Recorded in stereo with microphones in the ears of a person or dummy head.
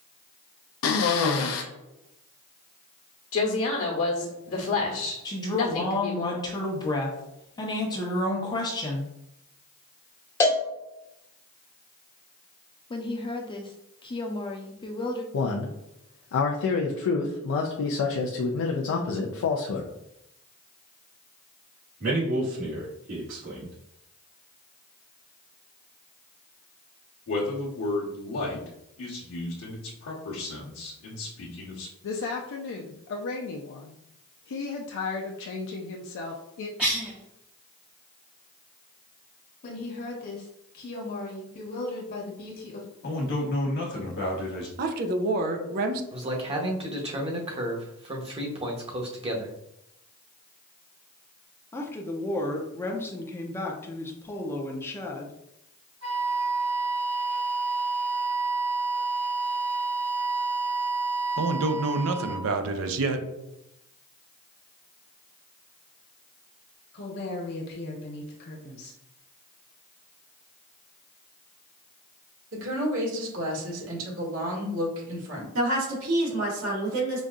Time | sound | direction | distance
0.8 | a cough | 75° left (ahead or behind) | 0.7 m
3.3 | a woman speaking | 70° left (ahead or behind) | 1.2 m
5.2 | a woman speaking | 20° left (ahead or behind) | 1.1 m
10.4 | a cowbell | 15° left (ahead or behind) | 0.8 m
12.9 | a woman speaking | 25° left (ahead or behind) | 0.6 m
15.3 | a man speaking | 70° left (ahead or behind) | 0.5 m
22.0 | a man speaking | 85° right | 1.9 m
27.3 | a man speaking | 75° left (ahead or behind) | 1.1 m
32.0 | a woman speaking | 65° left (ahead or behind) | 0.5 m
36.8 | a cough | 5° right (ahead or behind) | 0.6 m
39.6 | a woman speaking | 50° left (ahead or behind) | 1.4 m
43.0 | a man speaking | 60° left (ahead or behind) | 1.2 m
44.8 | a woman speaking | 50° right (ahead or behind) | 0.6 m
46.1 | a man speaking | 35° right (ahead or behind) | 0.9 m
51.7 | a woman speaking | 15° left (ahead or behind) | 0.7 m
56.0 | a flute | 60° right (ahead or behind) | 2 m
61.4 | a man speaking | 80° right | 0.6 m
66.9 | a woman speaking | 60° left (ahead or behind) | 1.3 m
72.5 | a woman speaking | 75° right (ahead or behind) | 1.9 m
75.5 | a woman speaking | 75° right (ahead or behind) | 1.8 m